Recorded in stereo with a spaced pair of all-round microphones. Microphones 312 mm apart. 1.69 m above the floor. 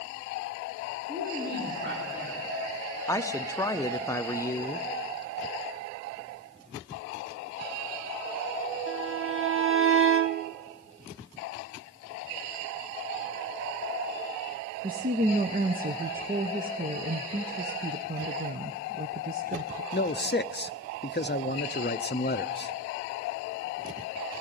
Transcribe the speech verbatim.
What do you mean practice? I should try it if I were you. Receiving no answer, he tore his hair and beat his feet upon the ground like a distracted. No, six, because I wanted to write some letters.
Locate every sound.
1.1 s a woman speaking: 35° right (ahead or behind), 6 m
3.1 s a woman speaking: 10° left (ahead or behind), 0.7 m
8.9 s a violin: 45° right (ahead or behind), 0.9 m
14.8 s a woman speaking: 30° right (ahead or behind), 0.6 m
19.9 s a man speaking: 35° left (ahead or behind), 0.6 m